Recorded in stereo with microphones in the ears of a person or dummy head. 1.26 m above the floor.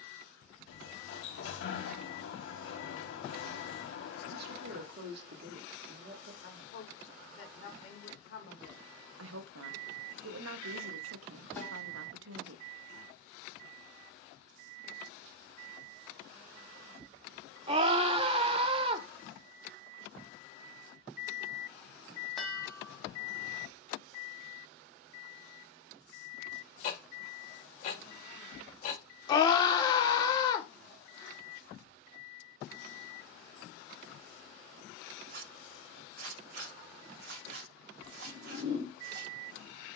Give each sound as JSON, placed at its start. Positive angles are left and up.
{"t": 0.7, "sound": "a sliding door", "side_deg": 75, "distance_m": 0.9}
{"t": 4.3, "sound": "a woman speaking", "side_deg": -65, "distance_m": 1.2}
{"t": 6.4, "sound": "a woman speaking", "side_deg": 65, "distance_m": 1.2}
{"t": 9.2, "sound": "a woman speaking", "side_deg": -90, "distance_m": 0.6}
{"t": 11.6, "sound": "a snare drum", "side_deg": 10, "distance_m": 2.5}
{"t": 17.7, "sound": "a scream", "side_deg": -30, "distance_m": 0.6}
{"t": 22.4, "sound": "a chime", "side_deg": 0, "distance_m": 1.2}
{"t": 26.8, "sound": "ticking", "side_deg": 45, "distance_m": 0.8}
{"t": 29.3, "sound": "a scream", "side_deg": 30, "distance_m": 0.9}
{"t": 35.3, "sound": "a zipper", "side_deg": -65, "distance_m": 1.4}
{"t": 38.2, "sound": "a whoosh", "side_deg": -70, "distance_m": 1.8}